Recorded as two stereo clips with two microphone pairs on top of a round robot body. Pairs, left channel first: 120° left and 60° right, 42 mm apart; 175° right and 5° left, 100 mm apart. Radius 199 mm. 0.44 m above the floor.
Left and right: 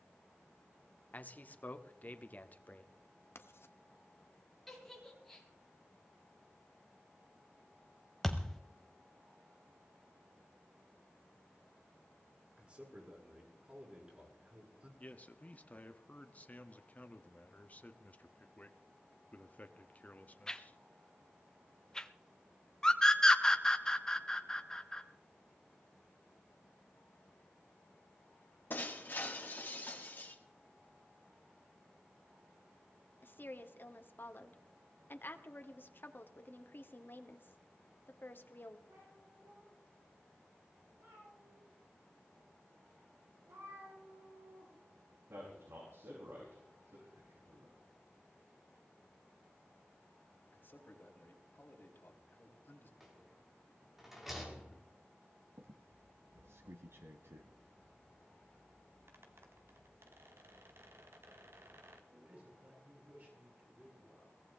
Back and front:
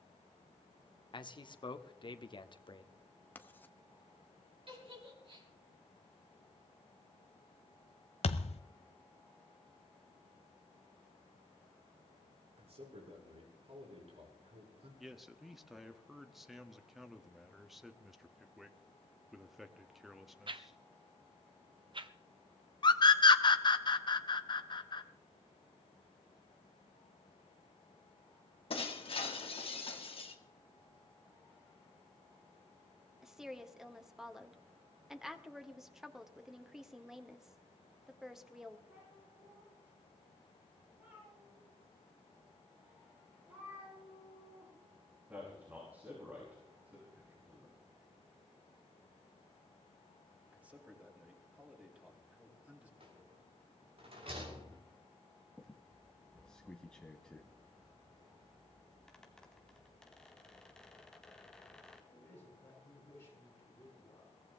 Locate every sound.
1.1 s a man speaking: 160° left, 1.4 m
3.4 s writing: 115° left, 1.2 m
4.7 s a giggle: 35° left, 5.5 m
8.2 s a thud: 155° right, 0.8 m
12.6 s a man speaking: straight ahead, 8 m
15.0 s a man speaking: 95° left, 1.4 m
20.5 s a whoosh: 45° left, 1.0 m
22.8 s a scream: 175° right, 0.9 m
28.7 s breaking glass: 160° left, 2 m
33.2 s a woman speaking: 90° left, 1.9 m
38.9 s a cat meowing: 70° right, 9.5 m
45.3 s a man speaking: 65° right, 5 m
50.5 s a man speaking: 85° left, 4.5 m
53.0 s a rattle: 20° left, 6 m
55.6 s a squeak: 90° right, 1.0 m
62.1 s a man speaking: 105° right, 8.5 m